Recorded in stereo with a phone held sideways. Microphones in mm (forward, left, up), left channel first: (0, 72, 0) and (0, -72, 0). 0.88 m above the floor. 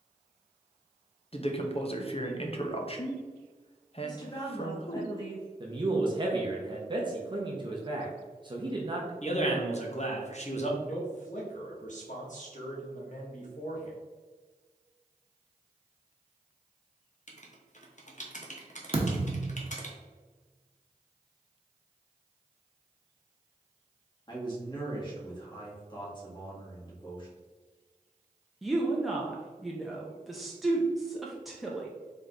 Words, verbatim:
Did the composer fear an interruption? And Mister from Roundabout, I who? believe. The mule was heavier and had Betsy clinging to his back, so he did not. The other animals are glad, for she was up. No flicker of response stirred in the men before him. I was nourished with high thoughts of honor and devotion. You and I, you know, the students of Tilly.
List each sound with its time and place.
1.3 s a man speaking: 40° left (ahead or behind), 0.7 m
4.0 s a woman speaking: 25° left (ahead or behind), 0.9 m
5.6 s a man speaking: 30° right (ahead or behind), 0.8 m
9.2 s a man speaking: 50° left (ahead or behind), 1.0 m
10.8 s a man speaking: 55° left (ahead or behind), 1.1 m
17.3 s writing: 55° left (ahead or behind), 0.8 m
18.9 s a thud: 40° right (ahead or behind), 0.8 m
24.3 s a man speaking: 30° left (ahead or behind), 1.9 m
28.6 s a woman speaking: centre (ahead or behind), 0.6 m